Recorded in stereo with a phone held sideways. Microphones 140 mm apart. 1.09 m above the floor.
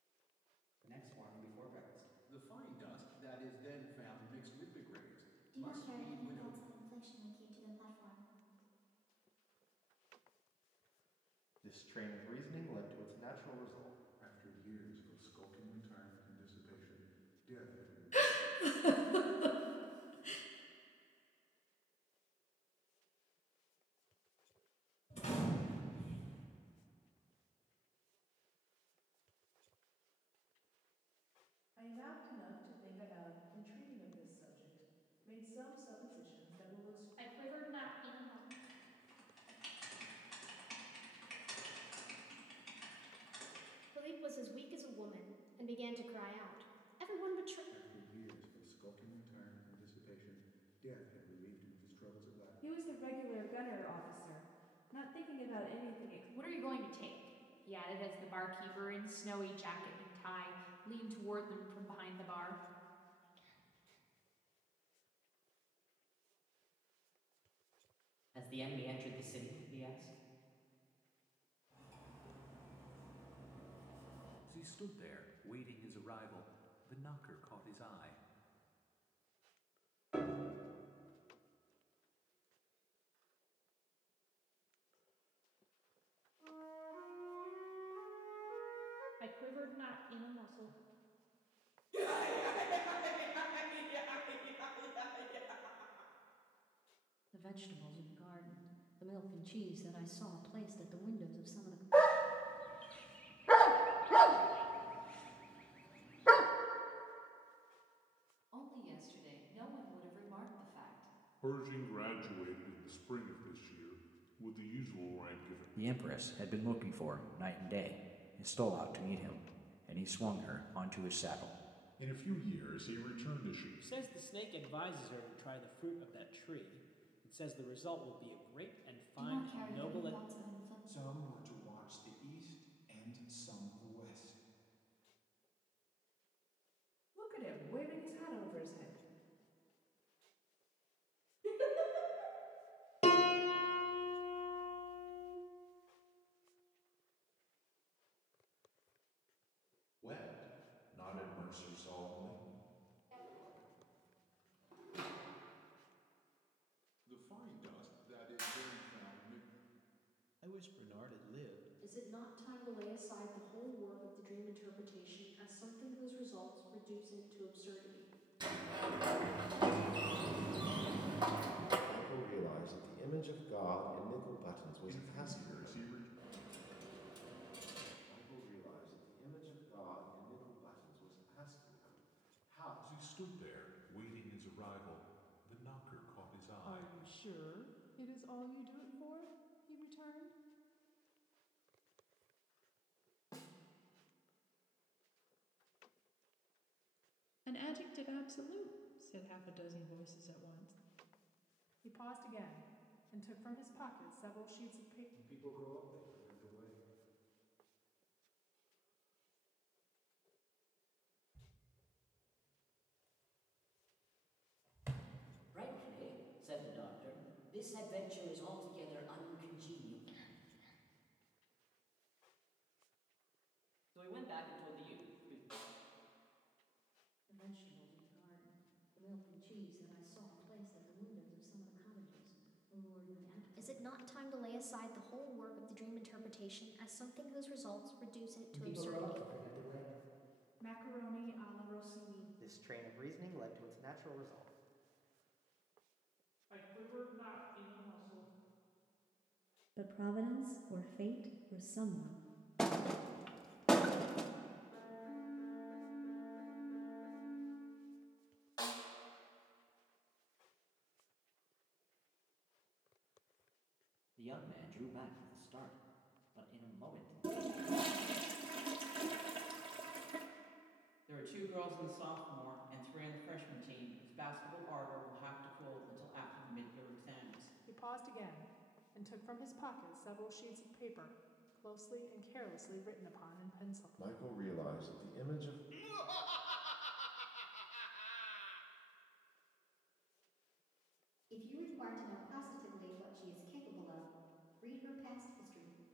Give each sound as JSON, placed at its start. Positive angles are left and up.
{"t": 0.8, "sound": "a man speaking", "side_deg": -85, "distance_m": 2.5}
{"t": 2.3, "sound": "a man speaking", "side_deg": 15, "distance_m": 2.5}
{"t": 5.5, "sound": "a woman speaking", "side_deg": -65, "distance_m": 3.5}
{"t": 11.6, "sound": "a man speaking", "side_deg": 40, "distance_m": 1.1}
{"t": 14.2, "sound": "a man speaking", "side_deg": 10, "distance_m": 2.5}
{"t": 18.1, "sound": "a giggle", "side_deg": 60, "distance_m": 0.8}
{"t": 25.1, "sound": "a gunshot", "side_deg": 55, "distance_m": 1.6}
{"t": 31.8, "sound": "a woman speaking", "side_deg": -15, "distance_m": 2.5}
{"t": 37.2, "sound": "a woman speaking", "side_deg": -60, "distance_m": 2.5}
{"t": 38.5, "sound": "writing", "side_deg": 0, "distance_m": 2.5}
{"t": 44.0, "sound": "a woman speaking", "side_deg": -45, "distance_m": 0.9}
{"t": 47.7, "sound": "a man speaking", "side_deg": 85, "distance_m": 2.0}
{"t": 52.6, "sound": "a woman speaking", "side_deg": 75, "distance_m": 0.8}
{"t": 56.4, "sound": "a woman speaking", "side_deg": 10, "distance_m": 1.3}
{"t": 63.1, "sound": "whispering", "side_deg": -55, "distance_m": 1.2}
{"t": 68.3, "sound": "a man speaking", "side_deg": 5, "distance_m": 2.0}
{"t": 71.7, "sound": "cutlery clinking", "side_deg": -20, "distance_m": 3.5}
{"t": 74.5, "sound": "a man speaking", "side_deg": 15, "distance_m": 0.6}
{"t": 80.1, "sound": "a piano", "side_deg": -5, "distance_m": 1.2}
{"t": 86.4, "sound": "a flute", "side_deg": -30, "distance_m": 3.0}
{"t": 89.2, "sound": "a woman speaking", "side_deg": -60, "distance_m": 0.5}
{"t": 91.9, "sound": "laughter", "side_deg": -35, "distance_m": 3.0}
{"t": 97.3, "sound": "a woman speaking", "side_deg": 5, "distance_m": 1.3}
{"t": 101.9, "sound": "a dog barking", "side_deg": 10, "distance_m": 0.5}
{"t": 108.5, "sound": "a woman speaking", "side_deg": -50, "distance_m": 2.0}
{"t": 111.4, "sound": "a man speaking", "side_deg": 30, "distance_m": 0.9}
{"t": 115.8, "sound": "a man speaking", "side_deg": -20, "distance_m": 0.5}
{"t": 122.0, "sound": "a man speaking", "side_deg": 35, "distance_m": 0.8}
{"t": 123.8, "sound": "a man speaking", "side_deg": 35, "distance_m": 0.5}
{"t": 129.2, "sound": "a woman speaking", "side_deg": -45, "distance_m": 1.7}
{"t": 130.9, "sound": "a man speaking", "side_deg": 55, "distance_m": 2.0}
{"t": 137.2, "sound": "a woman speaking", "side_deg": 15, "distance_m": 1.9}
{"t": 141.4, "sound": "a giggle", "side_deg": -65, "distance_m": 3.5}
{"t": 143.0, "sound": "a piano", "side_deg": 50, "distance_m": 0.6}
{"t": 150.0, "sound": "a man speaking", "side_deg": 20, "distance_m": 3.0}
{"t": 153.1, "sound": "a drawer", "side_deg": -70, "distance_m": 1.7}
{"t": 157.1, "sound": "a man speaking", "side_deg": -45, "distance_m": 1.4}
{"t": 158.4, "sound": "a clap", "side_deg": -85, "distance_m": 2.5}
{"t": 160.4, "sound": "a man speaking", "side_deg": -50, "distance_m": 0.6}
{"t": 161.8, "sound": "a woman speaking", "side_deg": -15, "distance_m": 3.0}
{"t": 168.4, "sound": "a sliding door", "side_deg": -30, "distance_m": 0.7}
{"t": 171.9, "sound": "a man speaking", "side_deg": 75, "distance_m": 1.0}
{"t": 174.9, "sound": "a man speaking", "side_deg": 20, "distance_m": 1.5}
{"t": 176.2, "sound": "a dropped coin", "side_deg": -30, "distance_m": 0.9}
{"t": 178.1, "sound": "a man speaking", "side_deg": 25, "distance_m": 2.5}
{"t": 182.8, "sound": "a man speaking", "side_deg": 55, "distance_m": 1.2}
{"t": 186.7, "sound": "a woman speaking", "side_deg": 35, "distance_m": 0.6}
{"t": 193.3, "sound": "a snare drum", "side_deg": 25, "distance_m": 0.7}
{"t": 197.5, "sound": "a woman speaking", "side_deg": 60, "distance_m": 0.6}
{"t": 201.8, "sound": "a woman speaking", "side_deg": 15, "distance_m": 1.0}
{"t": 205.1, "sound": "a man speaking", "side_deg": 5, "distance_m": 2.5}
{"t": 211.3, "sound": "a thud", "side_deg": -20, "distance_m": 1.1}
{"t": 215.5, "sound": "a man speaking", "side_deg": -5, "distance_m": 3.0}
{"t": 220.1, "sound": "whispering", "side_deg": 30, "distance_m": 1.2}
{"t": 223.9, "sound": "a man speaking", "side_deg": -55, "distance_m": 1.4}
{"t": 225.5, "sound": "a snare drum", "side_deg": 5, "distance_m": 2.5}
{"t": 227.3, "sound": "a woman speaking", "side_deg": 20, "distance_m": 3.5}
{"t": 233.6, "sound": "a woman speaking", "side_deg": 0, "distance_m": 0.9}
{"t": 238.5, "sound": "a man speaking", "side_deg": -80, "distance_m": 3.5}
{"t": 240.6, "sound": "a woman speaking", "side_deg": 10, "distance_m": 1.5}
{"t": 242.4, "sound": "a man speaking", "side_deg": -25, "distance_m": 0.7}
{"t": 246.5, "sound": "a woman speaking", "side_deg": -55, "distance_m": 2.0}
{"t": 249.8, "sound": "a woman speaking", "side_deg": -80, "distance_m": 0.5}
{"t": 252.6, "sound": "a thud", "side_deg": 5, "distance_m": 0.6}
{"t": 254.7, "sound": "a piano", "side_deg": -15, "distance_m": 3.5}
{"t": 258.6, "sound": "a snare drum", "side_deg": 30, "distance_m": 1.0}
{"t": 264.2, "sound": "a man speaking", "side_deg": -50, "distance_m": 1.1}
{"t": 267.2, "sound": "a toilet flushing", "side_deg": -40, "distance_m": 0.7}
{"t": 271.1, "sound": "a woman speaking", "side_deg": -65, "distance_m": 1.7}
{"t": 277.7, "sound": "a woman speaking", "side_deg": 25, "distance_m": 0.6}
{"t": 284.0, "sound": "a man speaking", "side_deg": 35, "distance_m": 0.8}
{"t": 285.7, "sound": "laughter", "side_deg": 60, "distance_m": 0.8}
{"t": 291.3, "sound": "a woman speaking", "side_deg": -85, "distance_m": 3.0}